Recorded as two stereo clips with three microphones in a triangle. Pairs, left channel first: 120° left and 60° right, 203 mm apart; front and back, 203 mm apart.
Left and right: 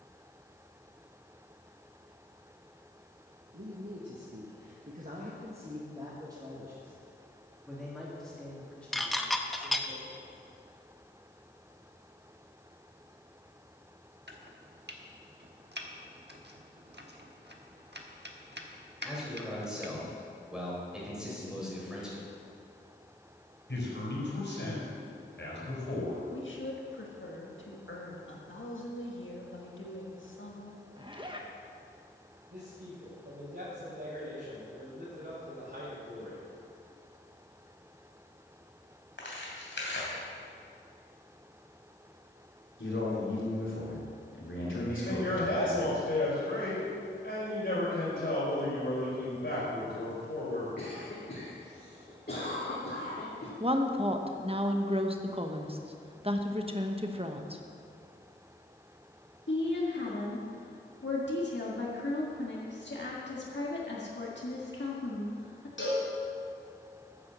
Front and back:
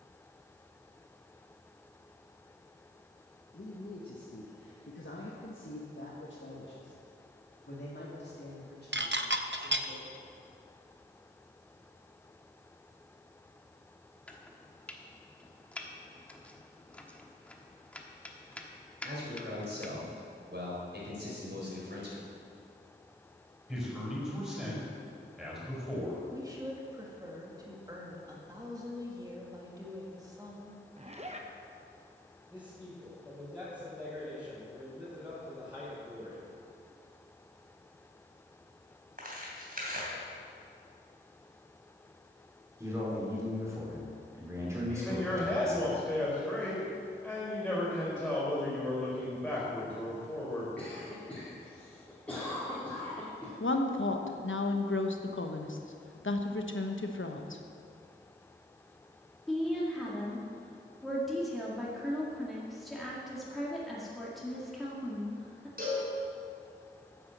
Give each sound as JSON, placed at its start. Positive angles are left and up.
{"t": 3.5, "sound": "a man speaking", "azimuth_deg": -45, "distance_m": 1.6}
{"t": 8.9, "sound": "dishes clattering", "azimuth_deg": -150, "distance_m": 0.7}
{"t": 14.3, "sound": "chopping", "azimuth_deg": -85, "distance_m": 1.1}
{"t": 19.0, "sound": "a man speaking", "azimuth_deg": -145, "distance_m": 4.0}
{"t": 23.7, "sound": "a man speaking", "azimuth_deg": 95, "distance_m": 5.0}
{"t": 26.3, "sound": "a woman speaking", "azimuth_deg": 110, "distance_m": 1.9}
{"t": 31.0, "sound": "a zipper", "azimuth_deg": -125, "distance_m": 1.0}
{"t": 32.5, "sound": "a man speaking", "azimuth_deg": -100, "distance_m": 5.0}
{"t": 39.2, "sound": "tearing paper", "azimuth_deg": 140, "distance_m": 2.5}
{"t": 42.8, "sound": "a man speaking", "azimuth_deg": 105, "distance_m": 4.0}
{"t": 44.9, "sound": "a man speaking", "azimuth_deg": 90, "distance_m": 4.5}
{"t": 50.8, "sound": "a cough", "azimuth_deg": 85, "distance_m": 2.5}
{"t": 53.6, "sound": "a woman speaking", "azimuth_deg": 0, "distance_m": 1.1}
{"t": 59.5, "sound": "a woman speaking", "azimuth_deg": 90, "distance_m": 1.7}
{"t": 65.8, "sound": "a cowbell", "azimuth_deg": 140, "distance_m": 5.5}